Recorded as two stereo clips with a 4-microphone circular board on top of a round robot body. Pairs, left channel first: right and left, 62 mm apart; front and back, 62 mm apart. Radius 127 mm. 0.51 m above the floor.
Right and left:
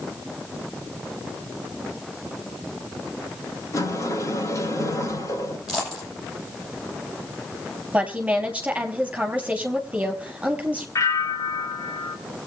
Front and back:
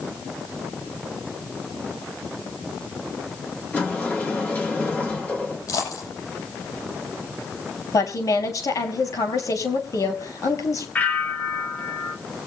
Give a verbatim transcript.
But he managed to end his conversation with Theo uncon-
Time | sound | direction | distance
3.7 | a sliding door | 60° right | 4 m
5.7 | a dropped coin | straight ahead | 9 m
7.9 | a woman speaking | 20° left | 5 m
10.9 | a bell | 60° right | 1.6 m